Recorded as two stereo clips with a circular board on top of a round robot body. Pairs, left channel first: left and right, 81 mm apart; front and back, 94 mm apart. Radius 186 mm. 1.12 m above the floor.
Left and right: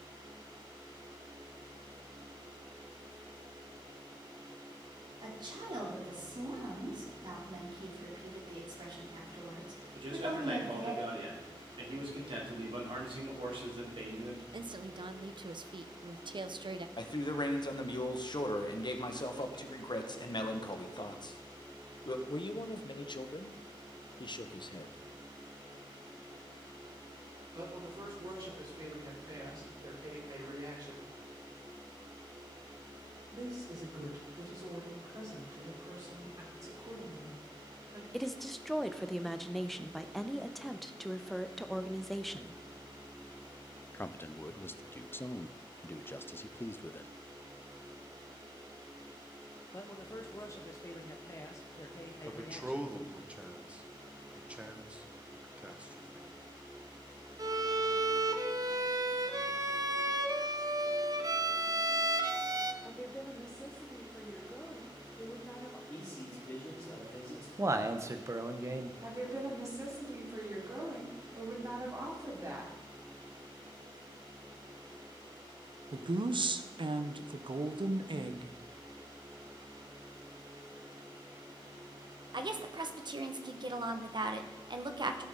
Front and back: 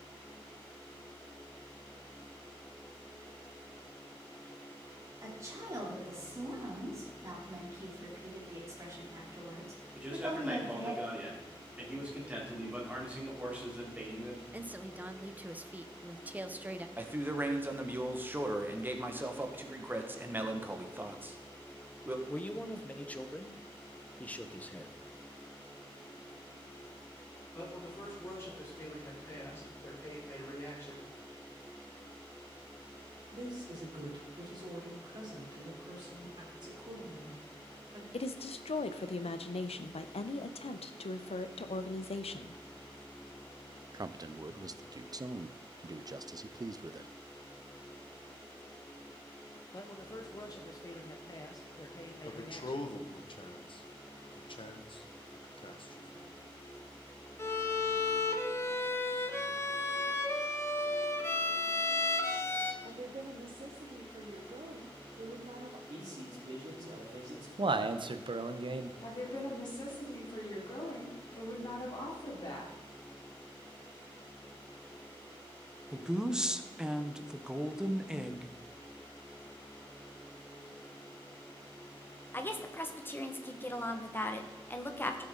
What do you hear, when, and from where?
5.2 s a woman speaking: 120° right, 3 m
9.9 s a man speaking: 105° right, 3 m
14.5 s a woman speaking: 105° right, 0.8 m
17.0 s a man speaking: 110° left, 1.5 m
22.3 s a man speaking: 75° left, 1.0 m
27.5 s a man speaking: 65° right, 4.5 m
33.3 s a woman speaking: 140° right, 3.5 m
38.1 s a woman speaking: straight ahead, 0.7 m
43.9 s a man speaking: 145° left, 0.6 m
49.7 s a man speaking: 40° left, 1.1 m
52.2 s a man speaking: 15° right, 1.5 m
57.4 s a violin: 60° right, 1.1 m
62.8 s a woman speaking: 165° left, 1.1 m
65.9 s a man speaking: 160° left, 4 m
67.6 s a man speaking: 145° right, 0.6 m
69.0 s a woman speaking: 40° right, 3.5 m
75.9 s a woman speaking: 95° right, 0.9 m
82.3 s a woman speaking: 65° right, 1.4 m